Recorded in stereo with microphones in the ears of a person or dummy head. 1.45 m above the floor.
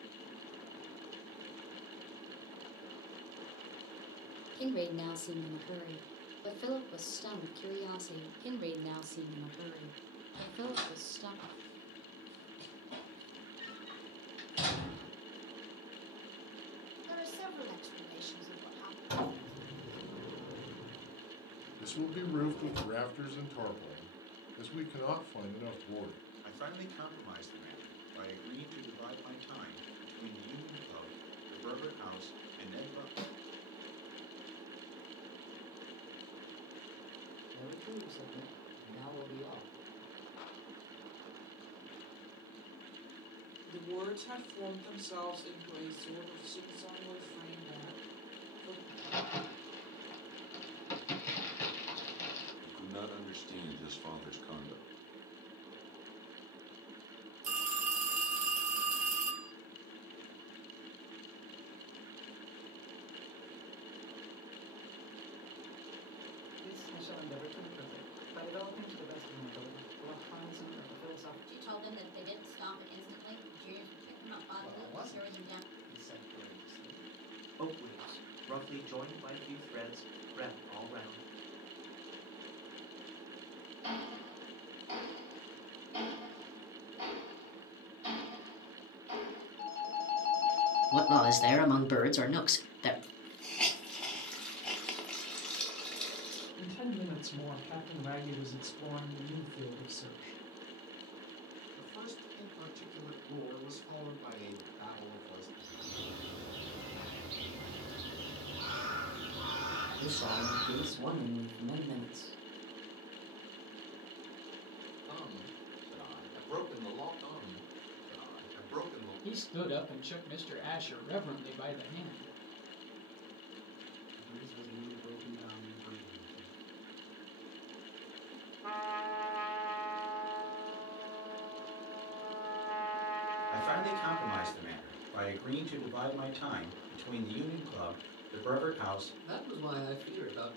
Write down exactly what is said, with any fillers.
Kinraid now seemed in a hurry, but Philip was stung with curiosity. Kinraid now seemed in a hurry, but Philip was stung. There are several explanations of what happened. This will be roofed with rafters and tarpaulin, as we cannot find enough board. I finally compromised the matter by agreeing to divide my time between the Union Club, the Berber House, and Ned Buck. Very true, Sidney. Now we'll be off. The words had formed themselves into a sort of singsong refrain that I could not understand his father's conduct. I shall endeavour to be perfect by developing to the best of my ability the mechanism of the philosophical. You told them that if they didn't stop it instantly, Juniors would pick them up by the well, series of them. He said courageously. Oak leaves, roughly joined by a few threads, wrapped all round. What law is there among birds or nooks that... In ten minutes more, Captain Wraggy was exploring the new field of search. The first inarticulate roar was followed by a babble of voices. This song Gates won in many minutes. Um, said I. I've broken the law. Um, said I. I've broken the... He stood up and shook Mister Asher reverently by the hand. This was really broken down and breathing. I finally compromised the matter by agreeing to divide my time between the Union Club, the Brevoort House. That was why I feared about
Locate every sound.
4.5 s a woman speaking: 25° left (ahead or behind), 0.7 m
8.4 s a woman speaking: 60° right (ahead or behind), 0.5 m
10.3 s a dog barking: 30° right (ahead or behind), 1.7 m
17.1 s a woman speaking: 60° right (ahead or behind), 0.9 m
19.1 s a sliding door: 30° right (ahead or behind), 2.5 m
21.8 s a man speaking: 50° left (ahead or behind), 0.6 m
26.4 s a man speaking: 60° right (ahead or behind), 0.7 m
33.2 s a snare drum: 30° right (ahead or behind), 1.5 m
37.5 s a man speaking: 25° right (ahead or behind), 1.2 m
43.6 s a woman speaking: 25° right (ahead or behind), 1.9 m
48.9 s a crack: 15° left (ahead or behind), 1.1 m
52.6 s a man speaking: 20° right (ahead or behind), 0.6 m
57.4 s a phone ringing: 40° right (ahead or behind), 0.6 m
66.6 s a man speaking: 5° right (ahead or behind), 0.9 m
71.5 s a woman speaking: 75° right (ahead or behind), 1.3 m
74.6 s a man speaking: 15° right (ahead or behind), 2 m
77.6 s a man speaking: 10° right (ahead or behind), 0.7 m
83.8 s ticking: 15° right (ahead or behind), 1.8 m
89.6 s a phone ringing: 55° left (ahead or behind), 0.5 m
90.9 s a man speaking: 50° left (ahead or behind), 0.7 m
93.0 s a hiss: 5° left (ahead or behind), 0.6 m
96.6 s a woman speaking: 15° left (ahead or behind), 0.9 m
101.8 s a man speaking: 45° right (ahead or behind), 1.7 m
105.6 s a bird: 65° right (ahead or behind), 1.0 m
109.9 s a man speaking: 50° right (ahead or behind), 1.5 m
115.1 s a man speaking: 30° right (ahead or behind), 1.8 m
117.2 s a man speaking: 70° right (ahead or behind), 1.1 m
119.2 s a man speaking: 20° left (ahead or behind), 1.5 m
124.2 s a man speaking: 40° right (ahead or behind), 1.9 m
128.6 s a trumpet: 15° right (ahead or behind), 2 m
133.5 s a man speaking: 55° right (ahead or behind), 1.3 m
139.2 s a man speaking: 80° right, 1.0 m